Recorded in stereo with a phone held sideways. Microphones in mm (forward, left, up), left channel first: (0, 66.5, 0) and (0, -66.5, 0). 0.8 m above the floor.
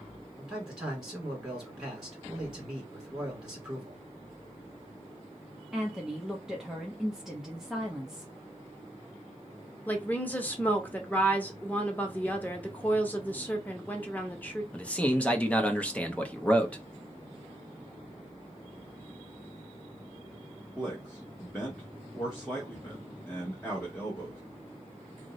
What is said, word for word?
From time to time, similar bills were passed, only to meet with royal disapproval. Anthony looked at her an instant in silence. Like rings of smoke that rise one above the other, the coils of the serpent went around the tree. But it seems I do not understand what he wrote. Legs, bent or slightly bent, and out at elbows.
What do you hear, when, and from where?
0.4 s a man speaking: 5° right (ahead or behind), 1.7 m
5.7 s a woman speaking: 5° right (ahead or behind), 0.5 m
9.9 s a woman speaking: 15° left (ahead or behind), 0.7 m
14.7 s a man speaking: 10° left (ahead or behind), 0.6 m
20.8 s a man speaking: 5° left (ahead or behind), 1.0 m